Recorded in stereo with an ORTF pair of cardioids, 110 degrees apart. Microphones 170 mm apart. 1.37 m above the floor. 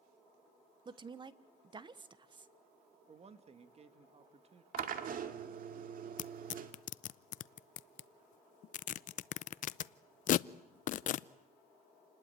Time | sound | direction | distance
0.8 | a woman speaking | 30° right | 1.2 m
3.1 | a man speaking | 35° right | 2.0 m
4.7 | a drill | 55° right | 2 m
6.2 | tearing paper | 50° left | 0.6 m